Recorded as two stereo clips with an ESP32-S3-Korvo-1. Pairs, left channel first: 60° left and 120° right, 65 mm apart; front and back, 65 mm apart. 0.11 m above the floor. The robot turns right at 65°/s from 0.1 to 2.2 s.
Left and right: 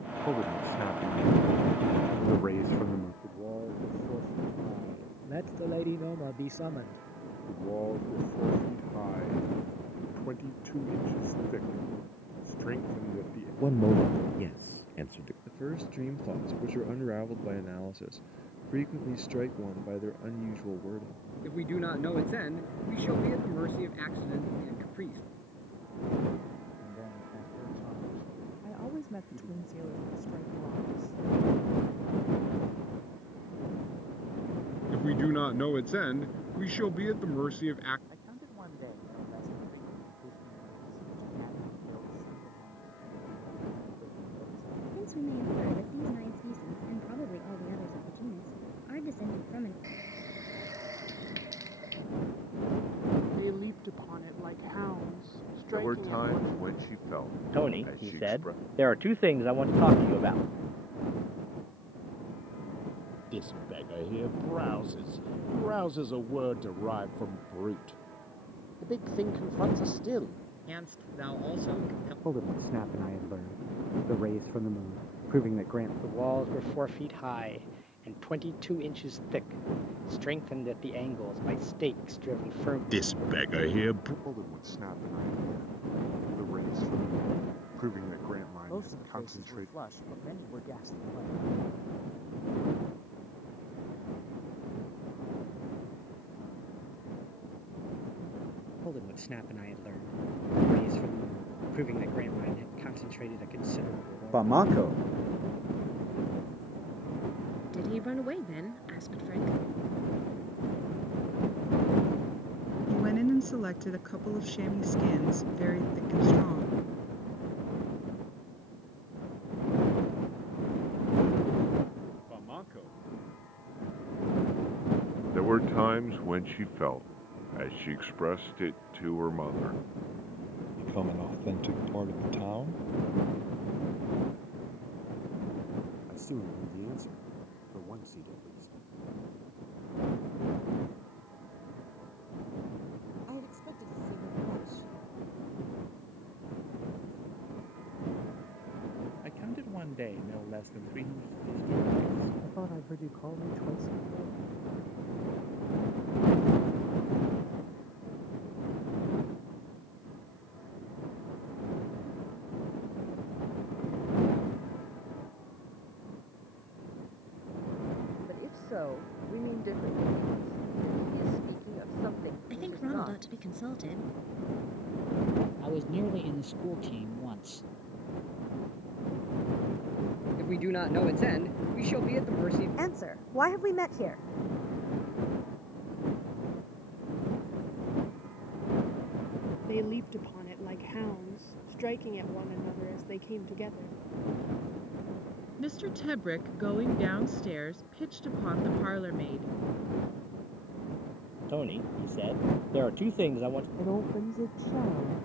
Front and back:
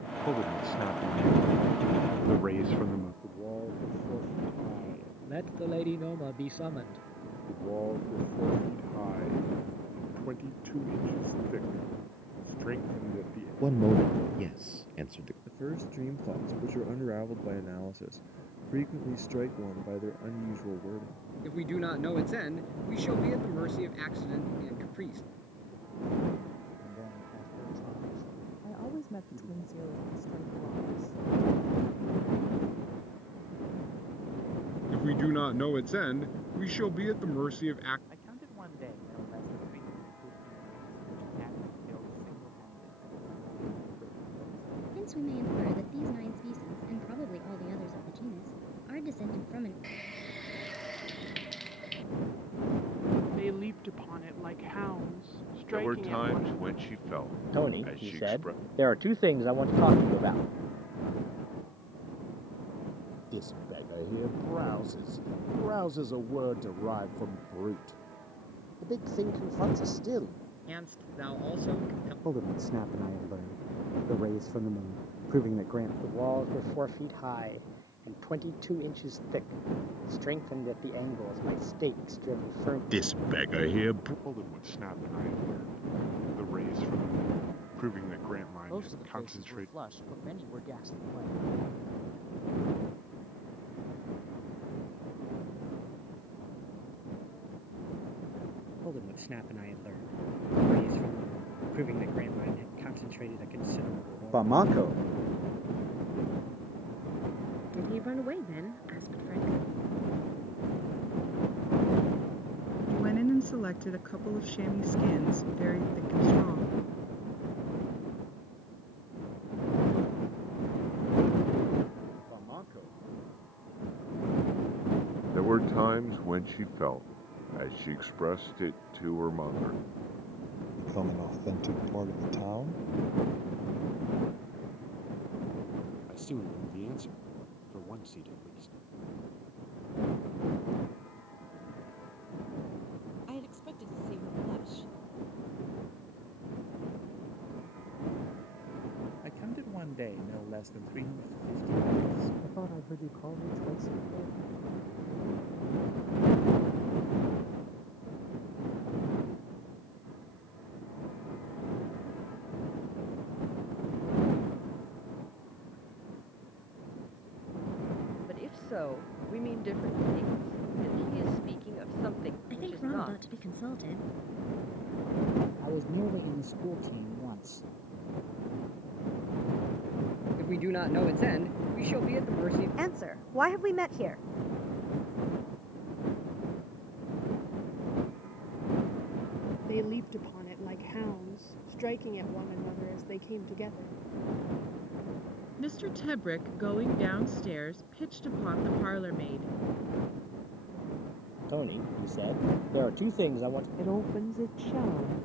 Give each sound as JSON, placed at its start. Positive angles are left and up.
{"t": 0.3, "sound": "a man speaking", "azimuth_deg": -20}
{"t": 3.2, "sound": "a man speaking", "azimuth_deg": -95}
{"t": 5.2, "sound": "a man speaking", "azimuth_deg": -125}
{"t": 7.5, "sound": "a man speaking", "azimuth_deg": 120}
{"t": 13.6, "sound": "a man speaking", "azimuth_deg": 110}
{"t": 15.5, "sound": "a man speaking", "azimuth_deg": 170}
{"t": 21.4, "sound": "a man speaking", "azimuth_deg": 95}
{"t": 26.8, "sound": "a man speaking", "azimuth_deg": 175}
{"t": 28.6, "sound": "a woman speaking", "azimuth_deg": -35}
{"t": 34.9, "sound": "a man speaking", "azimuth_deg": 40}
{"t": 38.1, "sound": "a man speaking", "azimuth_deg": -120}
{"t": 45.0, "sound": "a woman speaking", "azimuth_deg": 100}
{"t": 49.8, "sound": "a running tap", "azimuth_deg": -85}
{"t": 53.4, "sound": "a woman speaking", "azimuth_deg": -105}
{"t": 55.7, "sound": "a man speaking", "azimuth_deg": 90}
{"t": 57.5, "sound": "a man speaking", "azimuth_deg": -175}
{"t": 63.3, "sound": "a man speaking", "azimuth_deg": 170}
{"t": 68.8, "sound": "a man speaking", "azimuth_deg": 170}
{"t": 70.7, "sound": "a man speaking", "azimuth_deg": -150}
{"t": 72.2, "sound": "a man speaking", "azimuth_deg": 175}
{"t": 76.0, "sound": "a man speaking", "azimuth_deg": 155}
{"t": 82.9, "sound": "a man speaking", "azimuth_deg": 135}
{"t": 84.2, "sound": "a man speaking", "azimuth_deg": -105}
{"t": 88.7, "sound": "a man speaking", "azimuth_deg": 110}
{"t": 98.8, "sound": "a man speaking", "azimuth_deg": 125}
{"t": 104.3, "sound": "a man speaking", "azimuth_deg": -155}
{"t": 107.7, "sound": "a woman speaking", "azimuth_deg": 150}
{"t": 112.9, "sound": "a woman speaking", "azimuth_deg": -15}
{"t": 122.3, "sound": "a man speaking", "azimuth_deg": 165}
{"t": 125.3, "sound": "a man speaking", "azimuth_deg": 180}
{"t": 130.8, "sound": "a man speaking", "azimuth_deg": -175}
{"t": 136.1, "sound": "a man speaking", "azimuth_deg": -80}
{"t": 143.3, "sound": "a woman speaking", "azimuth_deg": -90}
{"t": 149.2, "sound": "a man speaking", "azimuth_deg": -165}
{"t": 152.4, "sound": "a man speaking", "azimuth_deg": -15}
{"t": 168.3, "sound": "a woman speaking", "azimuth_deg": -85}
{"t": 172.5, "sound": "a woman speaking", "azimuth_deg": -50}
{"t": 175.6, "sound": "a man speaking", "azimuth_deg": 150}
{"t": 180.4, "sound": "a man speaking", "azimuth_deg": 125}
{"t": 182.8, "sound": "a woman speaking", "azimuth_deg": 105}
{"t": 189.7, "sound": "a woman speaking", "azimuth_deg": 25}
{"t": 195.6, "sound": "a woman speaking", "azimuth_deg": -55}
{"t": 201.5, "sound": "a man speaking", "azimuth_deg": -170}
{"t": 203.8, "sound": "a woman speaking", "azimuth_deg": 85}